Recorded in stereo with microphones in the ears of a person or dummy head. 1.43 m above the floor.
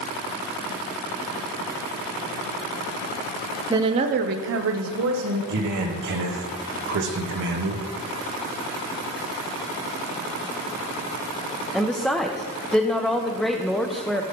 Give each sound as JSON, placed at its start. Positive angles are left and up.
{"t": 3.7, "sound": "a woman speaking", "side_deg": -20, "distance_m": 0.6}
{"t": 5.5, "sound": "a man speaking", "side_deg": -60, "distance_m": 1.0}
{"t": 11.8, "sound": "a woman speaking", "side_deg": 5, "distance_m": 0.5}